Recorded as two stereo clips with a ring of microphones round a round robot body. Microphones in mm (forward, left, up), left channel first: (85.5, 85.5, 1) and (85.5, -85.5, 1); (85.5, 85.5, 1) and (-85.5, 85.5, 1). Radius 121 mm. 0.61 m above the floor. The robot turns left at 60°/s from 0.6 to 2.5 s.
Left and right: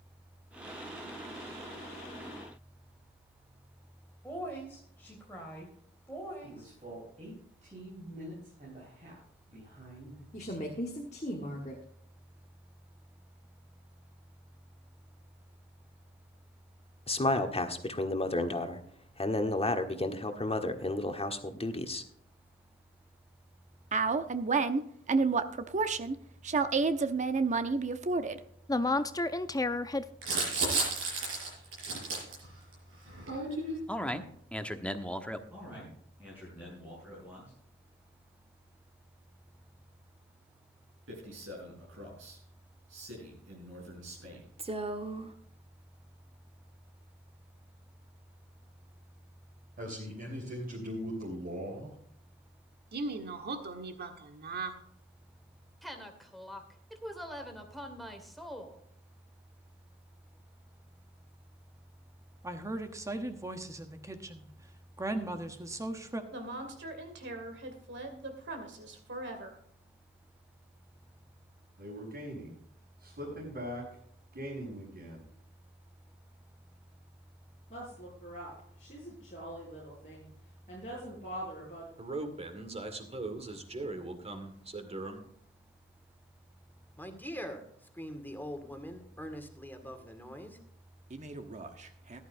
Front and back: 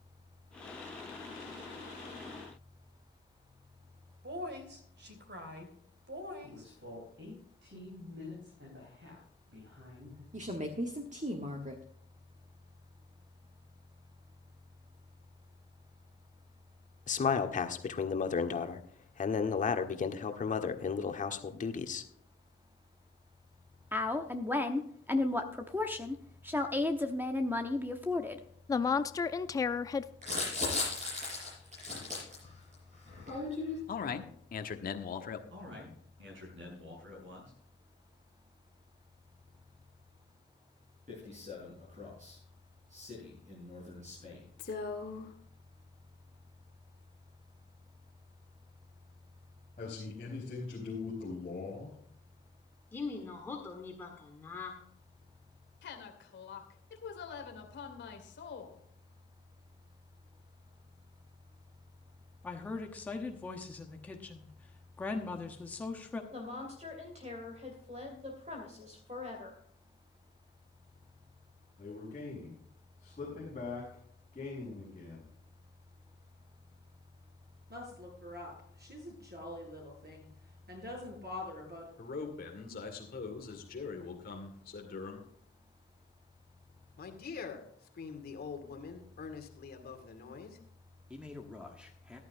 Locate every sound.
4.2 s a woman speaking: 170° left, 3 m
6.4 s a man speaking: 150° right, 4.5 m
10.3 s a woman speaking: 140° left, 1.3 m
17.1 s a man speaking: 40° left, 1.5 m
23.9 s a woman speaking: 105° right, 0.7 m
28.7 s a woman speaking: 45° left, 0.6 m
30.2 s crumpling: 115° right, 6.5 m
33.9 s a man speaking: 10° left, 1.2 m
35.5 s a man speaking: 175° right, 6.5 m
41.1 s a man speaking: 115° right, 6 m
44.6 s a woman speaking: 35° right, 1.2 m
49.8 s a man speaking: 65° right, 3.5 m
52.9 s a woman speaking: 80° right, 1.4 m
55.8 s a woman speaking: straight ahead, 2.5 m
62.4 s a woman speaking: 65° right, 1.1 m
66.3 s a woman speaking: 115° right, 2.5 m
71.8 s a man speaking: 70° right, 5 m
77.7 s a woman speaking: 155° left, 8.5 m
82.0 s a man speaking: 40° right, 2.5 m
87.0 s a man speaking: 10° left, 2.5 m
91.1 s a man speaking: 100° right, 1.3 m